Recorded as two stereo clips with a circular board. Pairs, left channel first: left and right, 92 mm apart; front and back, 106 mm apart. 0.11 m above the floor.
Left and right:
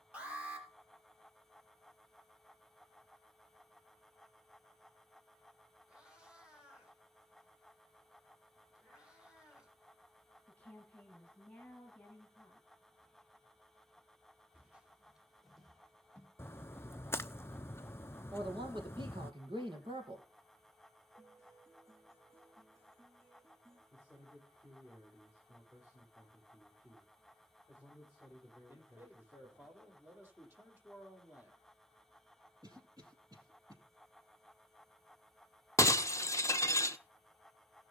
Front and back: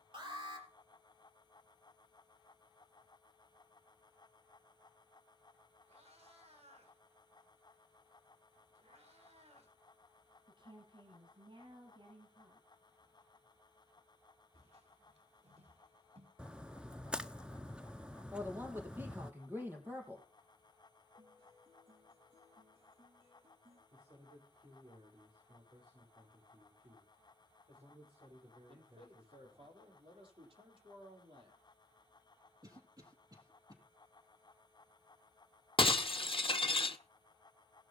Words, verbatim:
The campaign is now getting hot. Or the one with the peacock in green and purple. Study the peculiarities from a personal point of view, too. As one would study the very In faith, fair Father, let us return to our own land.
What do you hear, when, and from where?
0.1 s an alarm: 165° right, 3.5 m
5.9 s a cat meowing: 170° right, 5 m
10.5 s a woman speaking: 165° left, 2.5 m
14.5 s footsteps: 165° right, 2.5 m; by 16.3 s 170° left, 2.5 m
16.4 s a splash: 110° left, 0.6 m
18.3 s a man speaking: 110° right, 3.5 m
21.1 s a guitar: 150° right, 8.5 m
23.9 s a man speaking: 160° right, 9.5 m
28.7 s a man speaking: 155° right, 4.5 m
32.6 s a cough: 130° right, 3.5 m
35.8 s breaking glass: 35° left, 0.7 m